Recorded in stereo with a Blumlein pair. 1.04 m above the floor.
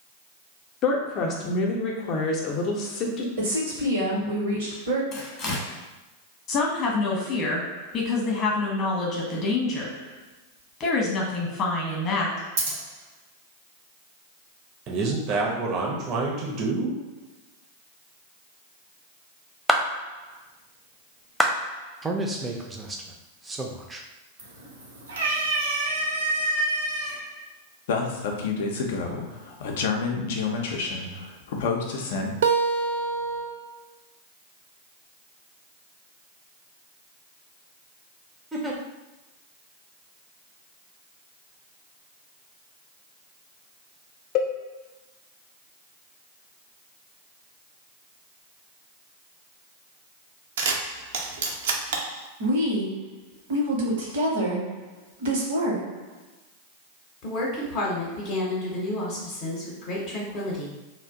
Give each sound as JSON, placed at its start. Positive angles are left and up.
{"t": 0.8, "sound": "a woman speaking", "azimuth_deg": 35, "distance_m": 0.6}
{"t": 3.4, "sound": "a woman speaking", "azimuth_deg": -60, "distance_m": 0.9}
{"t": 5.1, "sound": "tearing paper", "azimuth_deg": 30, "distance_m": 1.0}
{"t": 6.5, "sound": "a woman speaking", "azimuth_deg": 30, "distance_m": 1.0}
{"t": 12.6, "sound": "scissors", "azimuth_deg": -55, "distance_m": 0.9}
{"t": 14.9, "sound": "a man speaking", "azimuth_deg": -35, "distance_m": 0.7}
{"t": 19.7, "sound": "a clap", "azimuth_deg": 0, "distance_m": 0.7}
{"t": 22.0, "sound": "a man speaking", "azimuth_deg": -10, "distance_m": 0.5}
{"t": 24.4, "sound": "a cat meowing", "azimuth_deg": -65, "distance_m": 0.9}
{"t": 27.9, "sound": "a man speaking", "azimuth_deg": 55, "distance_m": 0.5}
{"t": 32.4, "sound": "a guitar", "azimuth_deg": -60, "distance_m": 0.7}
{"t": 38.5, "sound": "a giggle", "azimuth_deg": -5, "distance_m": 0.6}
{"t": 44.4, "sound": "a cowbell", "azimuth_deg": 35, "distance_m": 0.7}
{"t": 50.6, "sound": "a camera shutter", "azimuth_deg": -55, "distance_m": 0.5}
{"t": 52.4, "sound": "a woman speaking", "azimuth_deg": -55, "distance_m": 0.9}
{"t": 57.2, "sound": "a woman speaking", "azimuth_deg": 45, "distance_m": 0.8}